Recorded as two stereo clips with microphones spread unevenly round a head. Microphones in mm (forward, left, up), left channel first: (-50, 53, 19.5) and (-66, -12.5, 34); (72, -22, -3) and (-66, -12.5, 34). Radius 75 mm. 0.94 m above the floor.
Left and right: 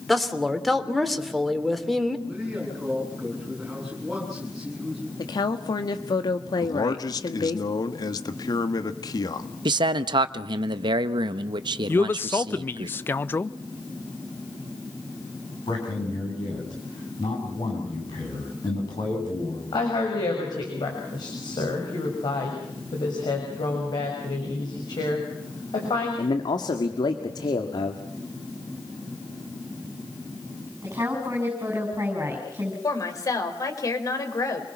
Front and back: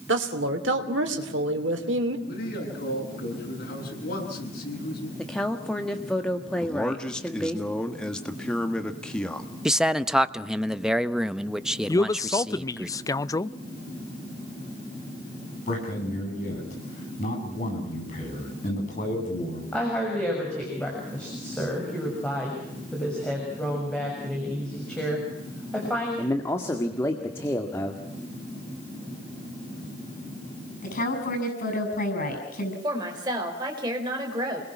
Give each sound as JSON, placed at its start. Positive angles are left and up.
{"t": 0.1, "sound": "a man speaking", "azimuth_deg": 165, "distance_m": 3.0}
{"t": 2.3, "sound": "a man speaking", "azimuth_deg": -15, "distance_m": 9.0}
{"t": 5.2, "sound": "a woman speaking", "azimuth_deg": 80, "distance_m": 1.3}
{"t": 6.6, "sound": "a man speaking", "azimuth_deg": 75, "distance_m": 1.5}
{"t": 9.7, "sound": "a man speaking", "azimuth_deg": -90, "distance_m": 1.0}
{"t": 11.9, "sound": "a man speaking", "azimuth_deg": 40, "distance_m": 0.6}
{"t": 15.7, "sound": "a man speaking", "azimuth_deg": 40, "distance_m": 9.5}
{"t": 19.7, "sound": "a woman speaking", "azimuth_deg": 80, "distance_m": 6.0}
{"t": 26.2, "sound": "a man speaking", "azimuth_deg": 70, "distance_m": 1.9}
{"t": 30.8, "sound": "a woman speaking", "azimuth_deg": -30, "distance_m": 7.5}
{"t": 32.8, "sound": "a woman speaking", "azimuth_deg": 110, "distance_m": 5.0}